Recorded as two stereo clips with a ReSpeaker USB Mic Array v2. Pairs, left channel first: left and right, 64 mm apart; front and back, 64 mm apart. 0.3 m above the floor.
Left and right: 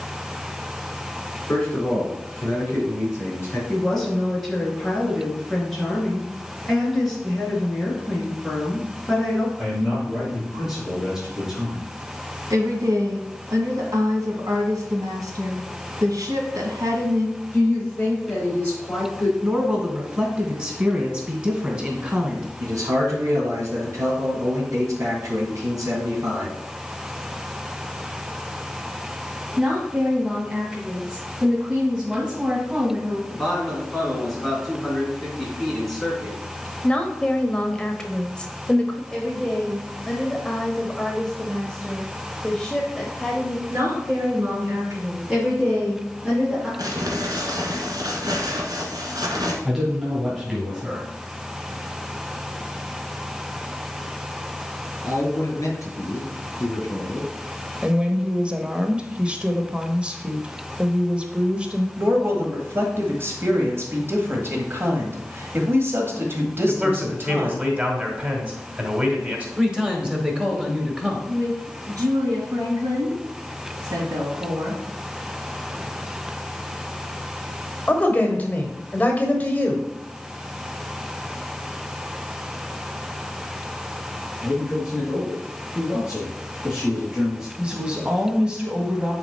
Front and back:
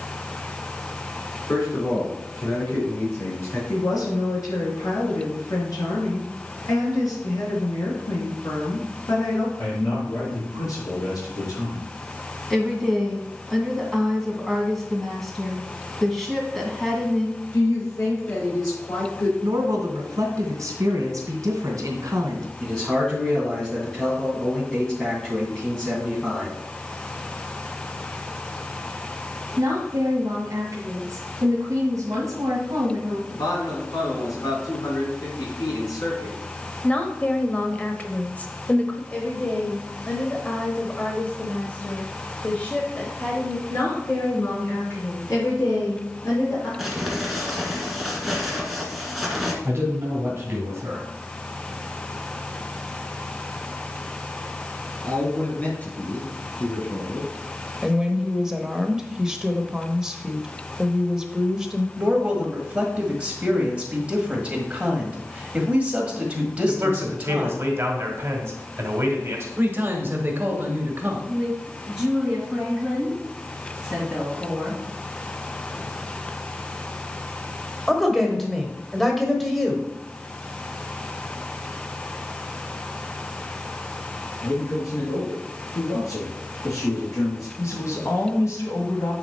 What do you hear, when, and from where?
1.5 s a man speaking: 25° left, 4 m; by 3.6 s 40° left, 5 m
3.7 s a woman speaking: 10° left, 3.5 m
9.6 s a man speaking: 5° left, 4.5 m
12.5 s a woman speaking: 85° right, 2 m
17.5 s a woman speaking: 30° left, 4 m
19.4 s a man speaking: 155° right, 2.5 m
22.6 s a man speaking: 80° right, 2.5 m
29.6 s a woman speaking: 165° right, 1.7 m
33.3 s a man speaking: 5° left, 3 m
36.8 s a woman speaking: 30° left, 0.9 m
39.1 s a woman speaking: 25° left, 1.4 m
43.7 s a woman speaking: 45° right, 3 m
45.3 s a woman speaking: straight ahead, 3 m
46.8 s crumpling: 95° right, 1.6 m
49.6 s a man speaking: 170° right, 1.9 m
55.0 s a man speaking: 55° left, 3 m
57.8 s a woman speaking: 115° right, 0.8 m
62.0 s a man speaking: 115° right, 1.7 m
66.7 s a man speaking: 145° right, 2.0 m
69.6 s a man speaking: 155° right, 1.6 m
71.3 s a woman speaking: 90° right, 3.5 m
77.9 s a man speaking: 80° left, 1.4 m
84.4 s a man speaking: straight ahead, 4 m
87.6 s a woman speaking: 20° right, 2.0 m